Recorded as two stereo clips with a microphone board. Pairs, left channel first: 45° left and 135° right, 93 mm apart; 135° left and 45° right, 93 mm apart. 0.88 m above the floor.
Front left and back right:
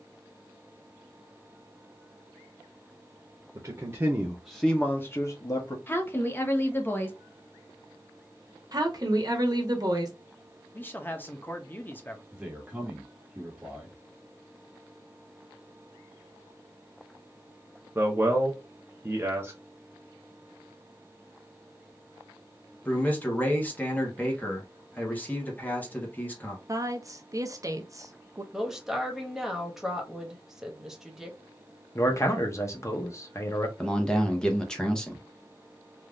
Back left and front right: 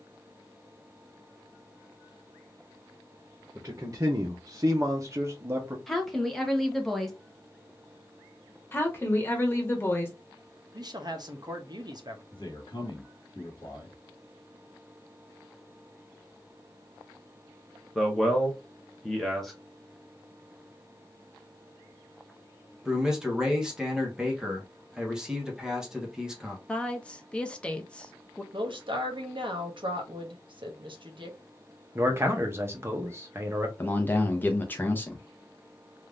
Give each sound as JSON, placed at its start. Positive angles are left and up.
{"t": 3.5, "sound": "a man speaking", "azimuth_deg": -95, "distance_m": 0.8}
{"t": 5.9, "sound": "a woman speaking", "azimuth_deg": 55, "distance_m": 0.8}
{"t": 8.7, "sound": "a woman speaking", "azimuth_deg": -165, "distance_m": 1.1}
{"t": 10.7, "sound": "a man speaking", "azimuth_deg": -20, "distance_m": 0.7}
{"t": 12.3, "sound": "a man speaking", "azimuth_deg": 150, "distance_m": 1.6}
{"t": 17.9, "sound": "a man speaking", "azimuth_deg": -140, "distance_m": 0.8}
{"t": 22.9, "sound": "a man speaking", "azimuth_deg": 25, "distance_m": 0.9}
{"t": 26.7, "sound": "a woman speaking", "azimuth_deg": -155, "distance_m": 0.6}
{"t": 28.5, "sound": "a woman speaking", "azimuth_deg": -50, "distance_m": 0.9}
{"t": 31.9, "sound": "a man speaking", "azimuth_deg": 5, "distance_m": 0.8}
{"t": 33.8, "sound": "a man speaking", "azimuth_deg": 115, "distance_m": 0.7}